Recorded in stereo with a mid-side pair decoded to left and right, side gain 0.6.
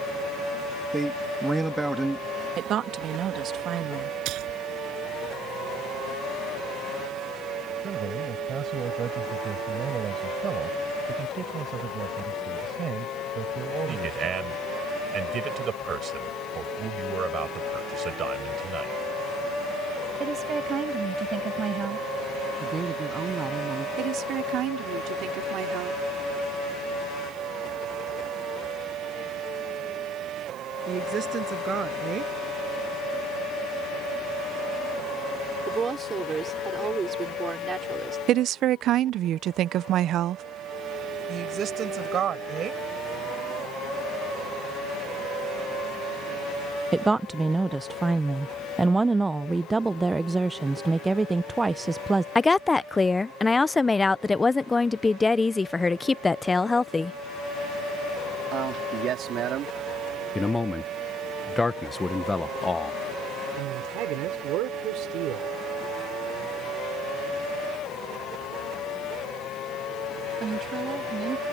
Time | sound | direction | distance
0.9 | a man speaking | 15° right | ?
2.6 | a woman speaking | 50° right | ?
4.2 | a splash | 65° right | ?
7.8 | a man speaking | 45° right | ?
13.9 | a man speaking | 45° right | ?
20.2 | a woman speaking | 40° right | ?
22.6 | a woman speaking | 35° right | ?
24.0 | a woman speaking | 60° right | ?
30.9 | a woman speaking | 45° right | ?
35.7 | a woman speaking | 30° right | ?
38.3 | a woman speaking | 55° right | ?
41.3 | a woman speaking | 50° right | ?
46.9 | a woman speaking | 20° right | ?
52.4 | a woman speaking | 15° left | ?
58.5 | a man speaking | 55° right | ?
60.4 | a man speaking | 15° left | ?
63.6 | a man speaking | 70° right | ?
70.4 | a woman speaking | 35° right | ?